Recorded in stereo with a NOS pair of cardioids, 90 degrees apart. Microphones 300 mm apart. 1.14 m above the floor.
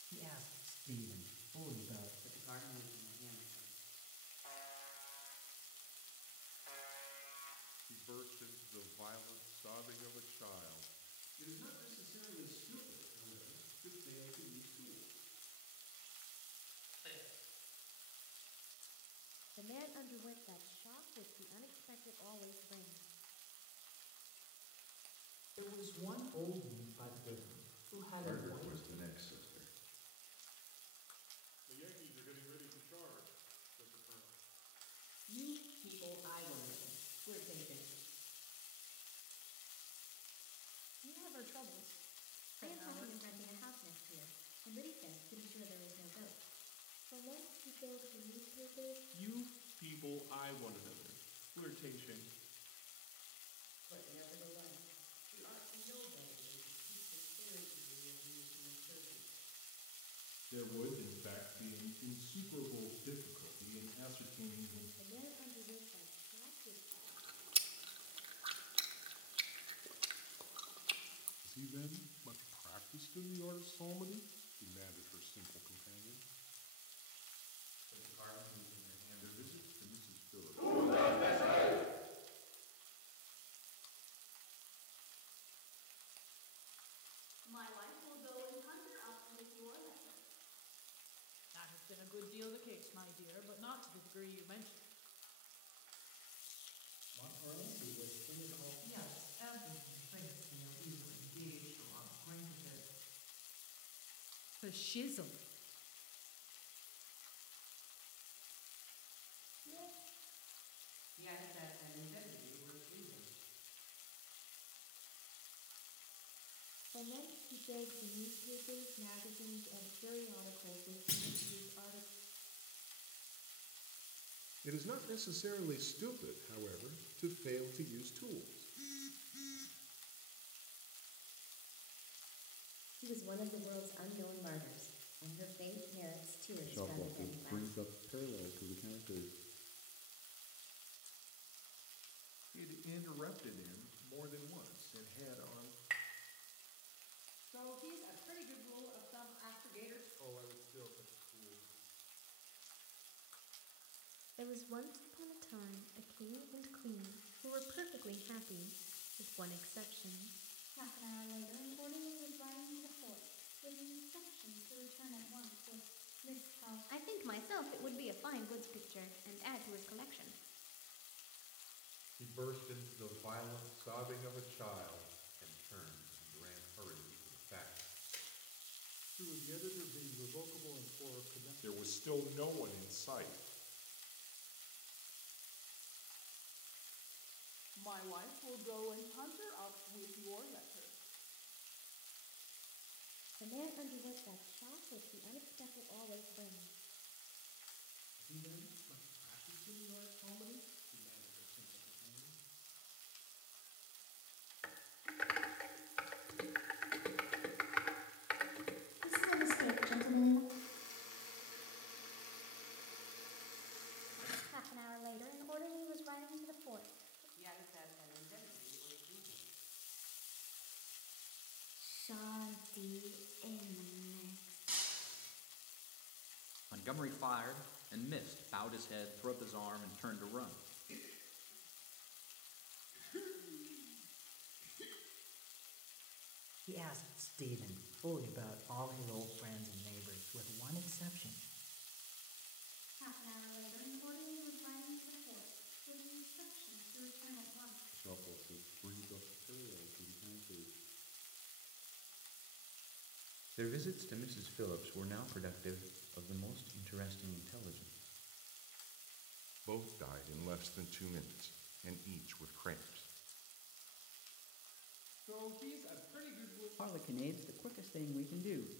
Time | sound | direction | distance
0.1 | a man speaking | 15° right | 1.0 m
2.2 | a man speaking | 65° left | 2 m
4.4 | a buzzer | 25° left | 1.4 m
7.9 | a man speaking | 50° left | 0.7 m
11.4 | a man speaking | 55° left | 3 m
17.0 | a man speaking | 55° left | 2.5 m
19.6 | a woman speaking | 70° left | 0.8 m
25.6 | a woman speaking | 15° left | 2 m
28.2 | a man speaking | 35° left | 1.8 m
31.7 | a man speaking | 50° left | 2 m
35.3 | a man speaking | 50° left | 1.8 m
41.0 | a woman speaking | 10° right | 1.1 m
42.6 | a woman speaking | 30° left | 1.3 m
47.1 | a woman speaking | 40° left | 1.7 m
49.1 | a man speaking | 45° left | 1.0 m
53.9 | a woman speaking | 60° left | 3 m
60.5 | a man speaking | 65° left | 1.2 m
65.0 | a woman speaking | 50° left | 1.5 m
66.9 | chewing | 20° right | 0.5 m
71.4 | a man speaking | 15° left | 0.6 m
77.9 | a man speaking | 70° left | 3.5 m
79.2 | a man speaking | 65° left | 1.3 m
80.6 | a shout | 65° left | 2.5 m
87.5 | a woman speaking | 70° left | 4 m
91.5 | a woman speaking | 70° left | 1.1 m
97.1 | a man speaking | 65° left | 3 m
98.8 | a woman speaking | 65° left | 3.5 m
104.6 | a woman speaking | 55° left | 0.7 m
109.7 | a child speaking | 5° right | 1.5 m
111.2 | a man speaking | 65° left | 3.5 m
116.9 | a woman speaking | 20° left | 0.9 m
121.1 | a clunk | 45° left | 1.5 m
124.6 | a man speaking | 35° right | 0.6 m
128.8 | a phone buzzing | 10° left | 0.6 m
133.0 | a woman speaking | 30° left | 1.3 m
136.7 | a man speaking | 25° left | 0.5 m
142.5 | a man speaking | 50° left | 0.9 m
145.9 | tapping | 5° right | 1.2 m
147.5 | a woman speaking | 65° left | 2.5 m
150.2 | a man speaking | 10° left | 1.2 m
154.4 | a woman speaking | 50° right | 0.6 m
160.8 | a woman speaking | 15° left | 1.5 m
166.9 | a woman speaking | 55° left | 0.9 m
172.2 | a man speaking | 5° left | 1.2 m
177.8 | a camera shutter | 35° left | 2 m
179.2 | a man speaking | 10° left | 1.1 m
181.6 | a man speaking | 60° left | 0.9 m
187.8 | a woman speaking | 15° left | 1.0 m
193.4 | a woman speaking | 20° left | 0.7 m
198.2 | a man speaking | 50° left | 1.7 m
204.6 | typing on a keyboard | 5° left | 0.7 m
209.0 | a woman speaking | 70° left | 2.5 m
210.5 | a buzzer | 55° left | 1.2 m
214.5 | a woman speaking | 15° right | 0.9 m
217.4 | a man speaking | 5° left | 2 m
221.8 | a woman speaking | 60° left | 1.2 m
224.7 | breaking glass | 5° right | 1.4 m
226.7 | a man speaking | 50° left | 0.7 m
230.9 | a gasp | 25° left | 1.4 m
236.7 | a man speaking | 10° right | 0.8 m
243.0 | a woman speaking | 65° left | 2.5 m
247.9 | a man speaking | 20° left | 0.9 m
253.6 | a man speaking | 40° right | 0.6 m
259.7 | a man speaking | 65° right | 0.5 m
265.3 | a woman speaking | 60° left | 1.4 m
266.8 | a man speaking | 25° left | 0.6 m